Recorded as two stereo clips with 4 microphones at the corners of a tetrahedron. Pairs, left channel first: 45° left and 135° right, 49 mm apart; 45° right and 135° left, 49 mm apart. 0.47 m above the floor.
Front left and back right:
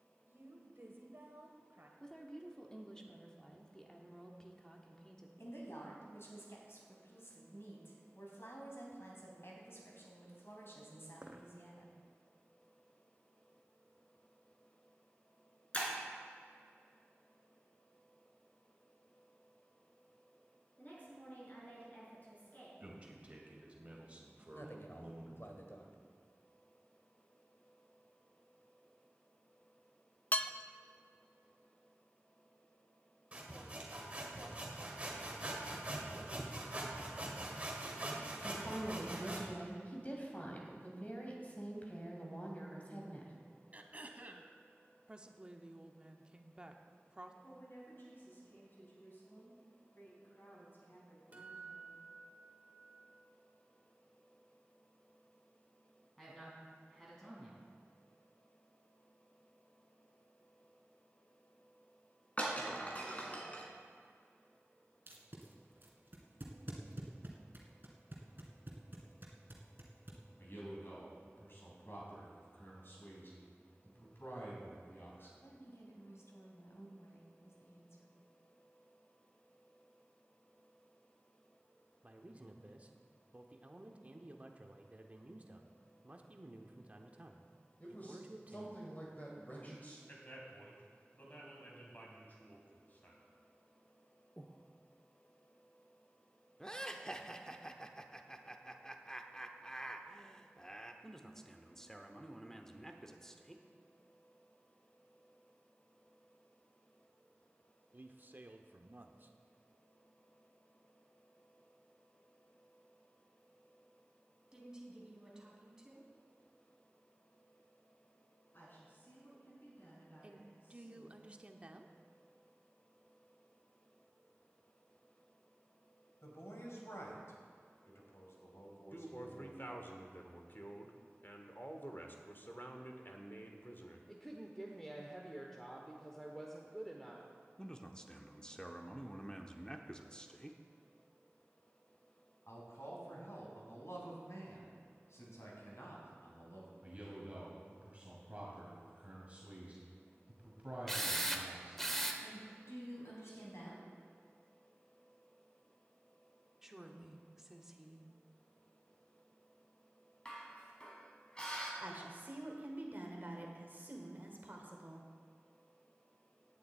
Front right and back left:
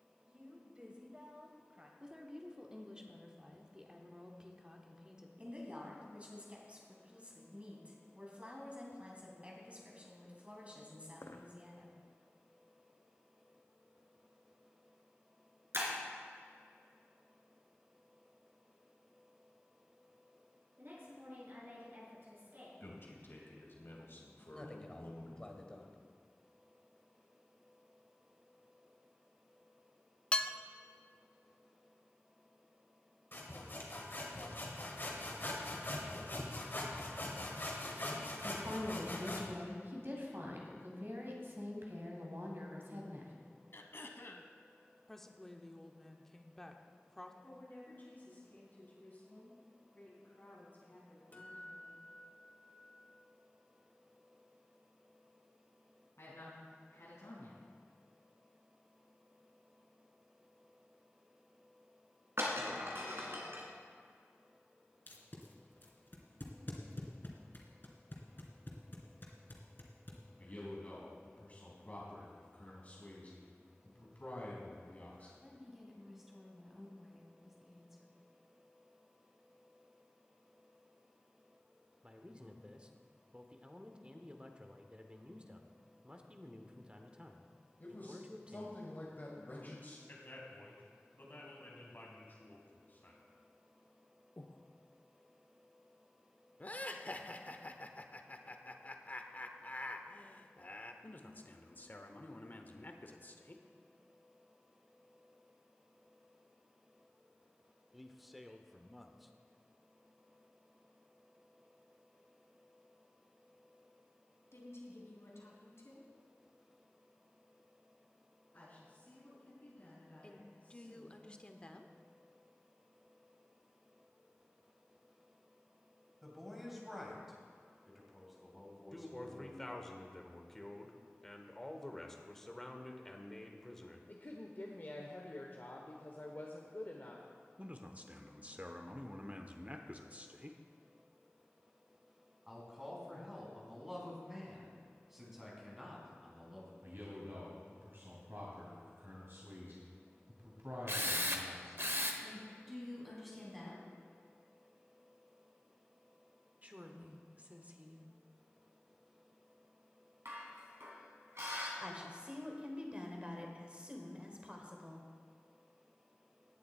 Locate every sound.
0.3 s a woman speaking: 165° right, 2 m
2.0 s a woman speaking: 95° left, 1.3 m
5.4 s a woman speaking: 75° left, 3 m
11.2 s a dropped coin: 65° right, 1.4 m
15.7 s breaking glass: 110° left, 3.5 m
20.8 s a woman speaking: 95° left, 5.5 m
22.8 s a man speaking: 70° right, 3 m
24.5 s a man speaking: 25° left, 1.8 m
30.3 s dishes clattering: 5° left, 0.5 m
33.3 s sawing: 75° right, 2.5 m
38.4 s a woman speaking: 100° left, 2.5 m
43.7 s throat clearing: 80° right, 1.0 m
45.1 s a woman speaking: 110° right, 0.8 m
47.4 s a woman speaking: 5° left, 4.5 m
51.3 s a guitar: 85° right, 1.7 m
56.2 s a man speaking: 35° right, 4.5 m
62.4 s breaking glass: 105° left, 2.5 m
65.1 s tape being pulled: 90° right, 2.0 m
70.4 s a man speaking: 10° left, 3.5 m
75.4 s a woman speaking: 50° left, 3 m
82.0 s a man speaking: 175° right, 1.1 m
87.8 s a man speaking: 5° right, 2 m
90.1 s a man speaking: 5° right, 3.5 m
94.4 s breathing: 15° right, 1.6 m
96.6 s laughter: 20° right, 0.9 m
101.0 s a man speaking: 30° right, 1.1 m
107.9 s a man speaking: 140° right, 0.9 m
114.5 s a woman speaking: 60° right, 3 m
118.5 s a woman speaking: 5° left, 5 m
120.2 s a woman speaking: 95° right, 0.9 m
126.2 s a man speaking: 50° left, 3 m
128.9 s a man speaking: 30° left, 1.5 m
134.1 s a woman speaking: 35° right, 1.1 m
137.6 s a man speaking: 105° left, 0.8 m
142.5 s a man speaking: 55° left, 4 m
146.8 s a man speaking: 165° left, 2.5 m
150.9 s a drill: 130° left, 1.2 m
152.2 s a woman speaking: 45° left, 4.5 m
156.6 s a woman speaking: 150° left, 1.3 m
160.2 s dishes clattering: 115° left, 3 m
161.8 s a woman speaking: 170° right, 2 m